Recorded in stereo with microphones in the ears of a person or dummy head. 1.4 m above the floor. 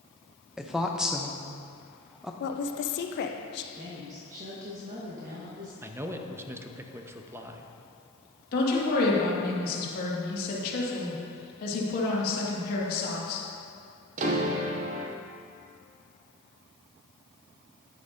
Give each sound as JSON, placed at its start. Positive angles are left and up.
{"t": 0.6, "sound": "a woman speaking", "side_deg": 0, "distance_m": 0.6}
{"t": 2.4, "sound": "a woman speaking", "side_deg": 60, "distance_m": 0.6}
{"t": 3.7, "sound": "a woman speaking", "side_deg": -50, "distance_m": 1.3}
{"t": 5.8, "sound": "a man speaking", "side_deg": -15, "distance_m": 0.6}
{"t": 8.5, "sound": "a woman speaking", "side_deg": 55, "distance_m": 1.8}
{"t": 14.2, "sound": "a piano", "side_deg": -45, "distance_m": 0.7}